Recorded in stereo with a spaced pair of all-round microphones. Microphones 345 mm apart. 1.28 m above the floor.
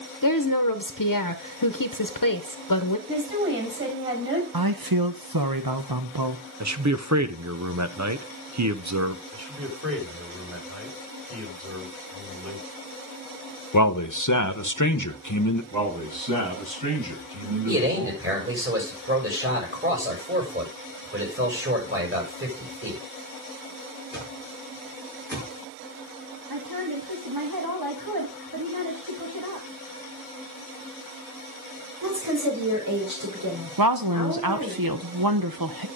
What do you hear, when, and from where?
0.2 s a woman speaking: 65° left (ahead or behind), 1.0 m
3.1 s a woman speaking: 35° right (ahead or behind), 6 m
4.5 s a man speaking: 80° right, 0.8 m
6.6 s a man speaking: 50° right (ahead or behind), 0.8 m
9.3 s a man speaking: 45° right (ahead or behind), 4 m
13.7 s a man speaking: 60° left (ahead or behind), 0.9 m
15.7 s a man speaking: 70° right (ahead or behind), 7 m
17.7 s a man speaking: 40° right (ahead or behind), 6 m
24.1 s an alarm clock: 50° right (ahead or behind), 7 m
26.5 s a woman speaking: 85° right, 1.6 m
32.0 s a woman speaking: 65° right (ahead or behind), 5 m
33.8 s a woman speaking: 80° right, 0.7 m